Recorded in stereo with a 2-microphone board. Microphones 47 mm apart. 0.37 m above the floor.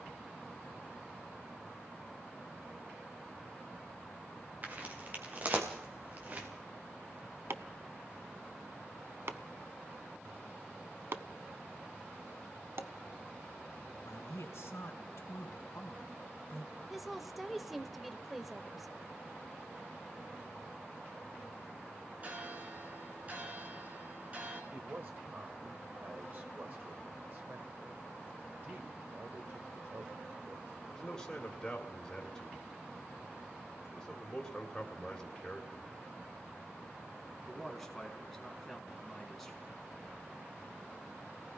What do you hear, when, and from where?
4.6 s footsteps: 35° right (ahead or behind), 4 m
7.5 s chopping: 60° right (ahead or behind), 0.9 m
14.0 s a man speaking: 70° left (ahead or behind), 2.5 m
16.9 s a woman speaking: centre (ahead or behind), 1.1 m
22.2 s a bell: 35° right (ahead or behind), 3 m
24.7 s a man speaking: 45° right (ahead or behind), 1.2 m
30.8 s a man speaking: 15° left (ahead or behind), 1.9 m
37.4 s a man speaking: centre (ahead or behind), 5 m